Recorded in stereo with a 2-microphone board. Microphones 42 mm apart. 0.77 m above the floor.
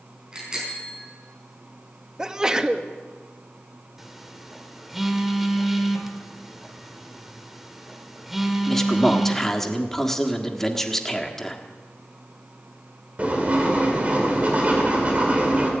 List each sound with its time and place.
0.3 s a bicycle bell: 15° right (ahead or behind), 5 m
2.2 s a sneeze: 15° right (ahead or behind), 0.8 m
4.0 s a phone buzzing: 5° right (ahead or behind), 1.2 m
8.7 s a man speaking: 10° left (ahead or behind), 1.4 m
13.2 s writing: 35° right (ahead or behind), 3 m